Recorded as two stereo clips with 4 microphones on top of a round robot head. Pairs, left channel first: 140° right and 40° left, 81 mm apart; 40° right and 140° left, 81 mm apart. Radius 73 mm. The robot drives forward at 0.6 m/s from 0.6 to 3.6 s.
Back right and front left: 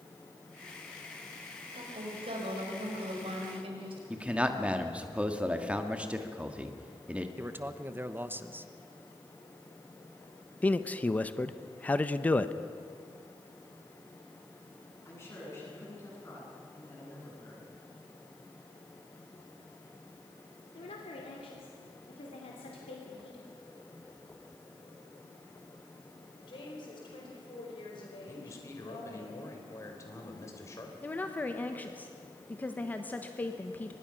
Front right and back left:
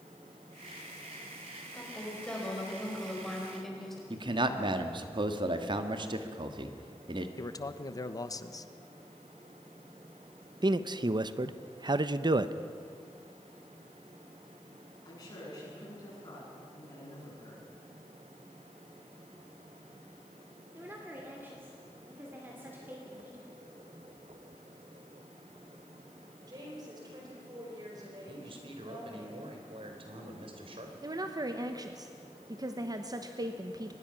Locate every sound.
1.7 s a woman speaking: 40° left, 5.5 m; by 4.0 s 50° left, 4.5 m
4.1 s a man speaking: 115° left, 1.5 m
7.4 s a man speaking: 20° right, 1.1 m
10.6 s a man speaking: 150° left, 0.8 m
15.1 s a man speaking: 80° right, 9 m
20.8 s a woman speaking: 150° right, 2.5 m
26.5 s a woman speaking: 175° right, 4.5 m
28.3 s a man speaking: 160° left, 3.5 m
31.0 s a woman speaking: 155° left, 1.1 m